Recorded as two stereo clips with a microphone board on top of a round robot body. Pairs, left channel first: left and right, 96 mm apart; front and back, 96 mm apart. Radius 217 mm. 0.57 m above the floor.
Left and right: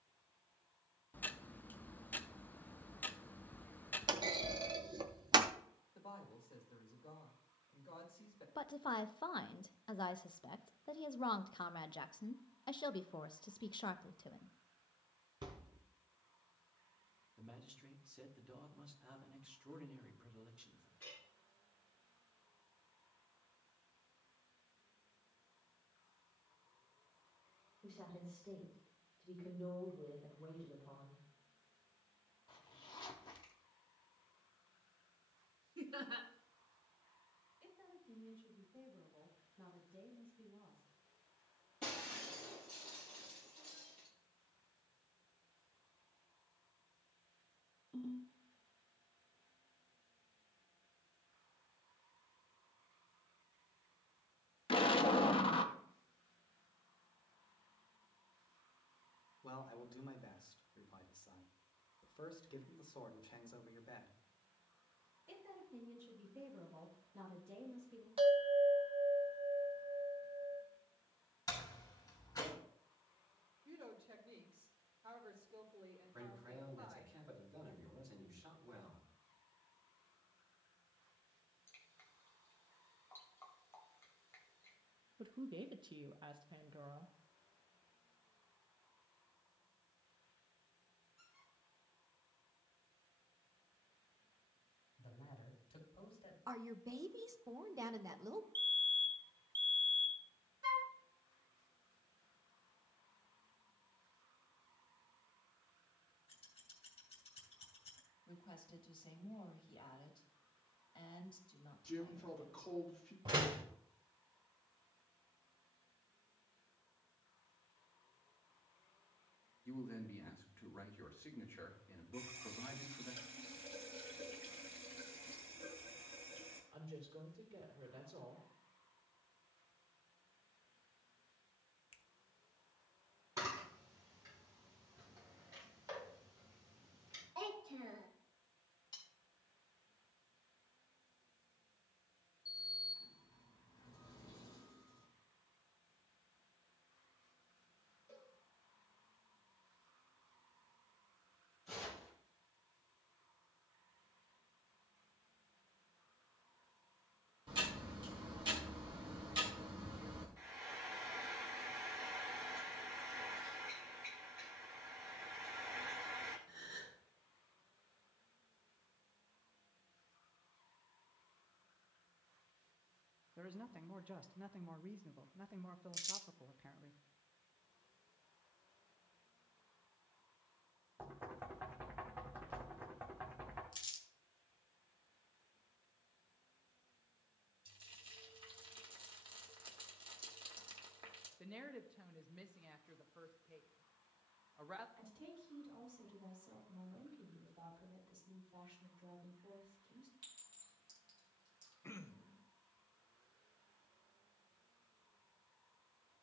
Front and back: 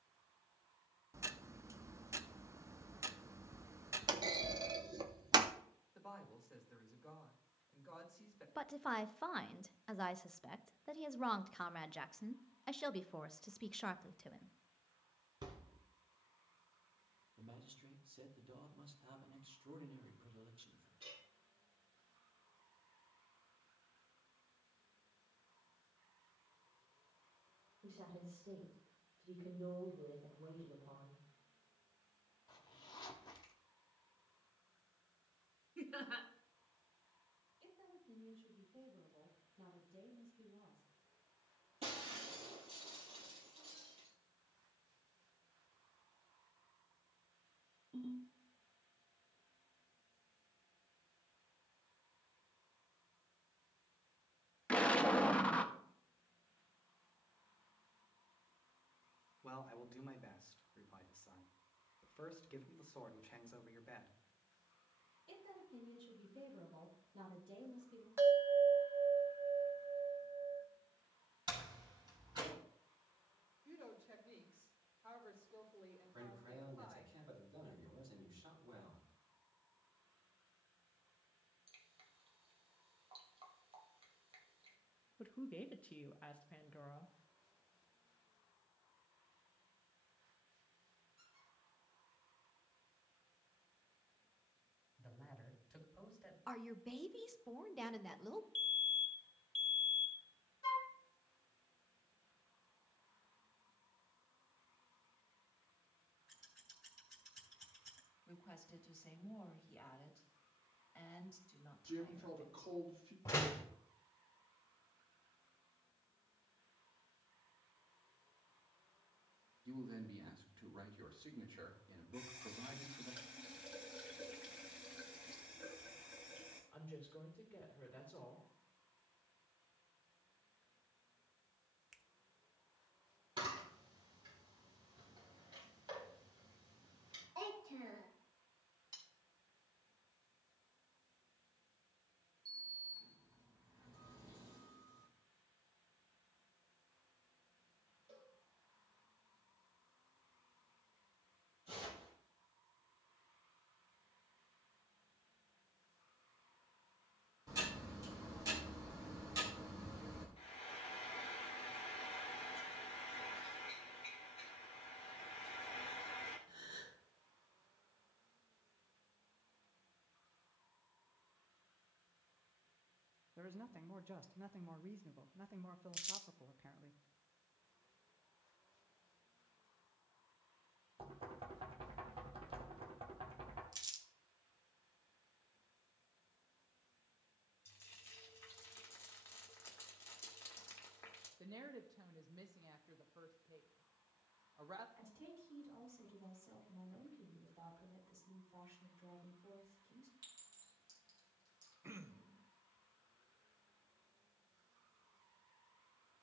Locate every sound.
1.1 s ticking: 145° left, 0.7 m
4.1 s a clunk: 135° right, 0.5 m
6.0 s a woman speaking: 95° left, 3 m
8.6 s a woman speaking: 85° left, 0.7 m
15.4 s a thud: 135° right, 0.8 m
17.4 s a man speaking: 170° right, 1.9 m
21.0 s a clink: 165° left, 6 m
27.8 s a woman speaking: 175° left, 2.5 m
32.5 s a zipper: 50° left, 0.8 m
35.8 s laughter: 105° right, 2 m
37.6 s a woman speaking: 160° right, 6.5 m
41.8 s breaking glass: 170° left, 6 m
47.9 s a ringtone: 175° left, 5.5 m
54.7 s an explosion: 75° left, 1.0 m
59.4 s a man speaking: 75° left, 1.6 m
65.3 s a woman speaking: 155° right, 5.5 m
68.2 s a bell: 115° right, 1.1 m
71.5 s a door slam: 145° left, 4.5 m
73.7 s a woman speaking: 115° right, 3.5 m
76.1 s a man speaking: 145° right, 5.5 m
81.7 s dripping: 155° left, 1.6 m
85.2 s a woman speaking: 70° right, 0.9 m
91.2 s a squeak: 175° right, 6 m
95.0 s a man speaking: 95° left, 3.5 m
96.5 s a woman speaking: 90° right, 1.1 m
98.5 s a fire alarm: 95° left, 1.7 m
100.6 s a flute: 45° right, 1.0 m
106.3 s scissors: 90° left, 2.5 m
108.3 s a woman speaking: 80° left, 2 m
111.8 s a woman speaking: 175° left, 3.5 m
113.2 s a door slam: 60° right, 2.5 m
119.7 s a man speaking: 155° left, 2.5 m
122.1 s a running tap: 100° right, 3.5 m
126.7 s a woman speaking: 70° right, 3 m
131.9 s a finger snap: 95° left, 0.9 m
133.4 s a camera shutter: 145° right, 6 m
137.3 s a child speaking: 130° right, 2 m
138.9 s cutlery clinking: 135° left, 3 m
142.4 s a sliding door: 140° left, 3.5 m
148.1 s a cowbell: 155° left, 3 m
151.7 s tearing paper: 175° left, 6 m
157.5 s ticking: 125° right, 2.5 m
160.4 s frying: 25° right, 0.7 m
166.5 s a gasp: 145° right, 6.5 m
173.4 s a man speaking: 145° right, 1.0 m
175.9 s crumpling: 105° right, 1.3 m
181.0 s knocking: 160° right, 1.3 m
183.7 s crumpling: 130° left, 1.0 m
187.7 s frying: 65° right, 1.6 m
191.4 s a woman speaking: 165° right, 1.0 m
195.0 s a woman speaking: 120° right, 4 m
200.2 s a clink: 130° right, 3 m
201.8 s throat clearing: 135° left, 0.8 m